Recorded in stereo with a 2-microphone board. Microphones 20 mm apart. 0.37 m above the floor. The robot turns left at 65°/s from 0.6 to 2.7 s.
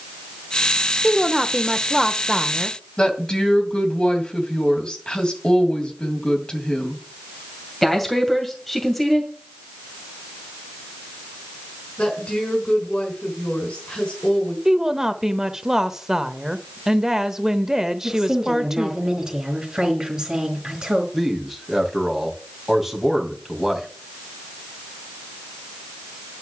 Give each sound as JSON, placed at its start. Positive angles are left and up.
{"t": 1.0, "sound": "a woman speaking", "side_deg": -20, "distance_m": 0.8}
{"t": 3.0, "sound": "a woman speaking", "side_deg": 45, "distance_m": 2.5}
{"t": 7.8, "sound": "a man speaking", "side_deg": 5, "distance_m": 2.5}
{"t": 12.0, "sound": "a woman speaking", "side_deg": 65, "distance_m": 3.5}
{"t": 14.7, "sound": "a woman speaking", "side_deg": -25, "distance_m": 1.0}
{"t": 18.0, "sound": "a woman speaking", "side_deg": -35, "distance_m": 3.5}
{"t": 21.1, "sound": "a man speaking", "side_deg": -10, "distance_m": 3.0}